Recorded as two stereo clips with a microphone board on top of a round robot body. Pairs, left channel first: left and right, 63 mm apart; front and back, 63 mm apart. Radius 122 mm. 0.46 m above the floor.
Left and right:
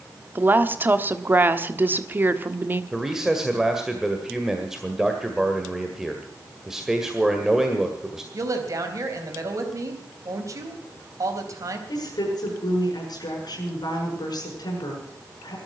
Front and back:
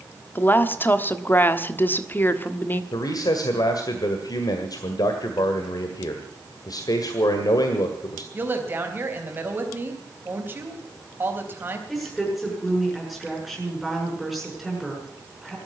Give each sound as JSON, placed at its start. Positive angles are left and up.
{"t": 0.3, "sound": "a woman speaking", "azimuth_deg": -45, "distance_m": 1.4}
{"t": 2.9, "sound": "a man speaking", "azimuth_deg": -5, "distance_m": 1.9}
{"t": 8.3, "sound": "a woman speaking", "azimuth_deg": -120, "distance_m": 3.5}
{"t": 11.9, "sound": "a woman speaking", "azimuth_deg": 90, "distance_m": 7.0}